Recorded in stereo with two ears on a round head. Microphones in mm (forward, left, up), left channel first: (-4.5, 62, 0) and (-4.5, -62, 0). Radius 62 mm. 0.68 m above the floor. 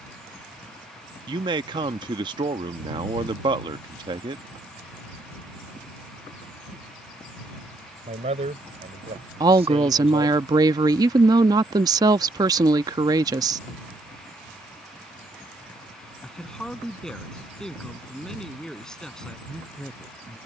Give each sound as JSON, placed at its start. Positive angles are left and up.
{"t": 1.3, "sound": "a man speaking", "side_deg": -35}
{"t": 8.1, "sound": "a man speaking", "side_deg": -50}
{"t": 9.4, "sound": "a woman speaking", "side_deg": -25}
{"t": 16.2, "sound": "a man speaking", "side_deg": 5}
{"t": 19.5, "sound": "a woman speaking", "side_deg": 10}